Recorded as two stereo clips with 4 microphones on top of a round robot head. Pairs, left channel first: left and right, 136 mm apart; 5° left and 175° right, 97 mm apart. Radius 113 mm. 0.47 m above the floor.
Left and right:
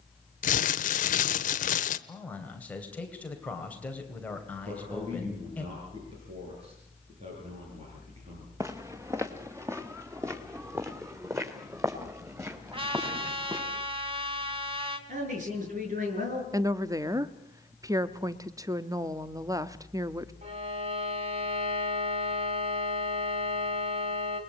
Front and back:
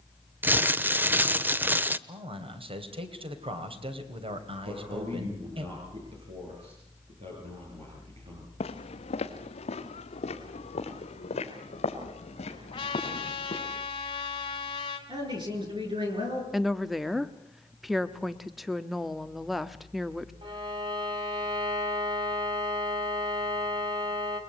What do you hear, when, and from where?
0.4 s crumpling: 115° left, 0.9 m
2.1 s a man speaking: 170° left, 3 m
4.7 s a man speaking: 145° right, 9.5 m
8.6 s footsteps: 20° right, 2 m
12.7 s a trumpet: 40° right, 3 m
15.1 s a man speaking: 125° right, 7.5 m
16.5 s a woman speaking: 85° right, 1.0 m
20.4 s a violin: 135° right, 3 m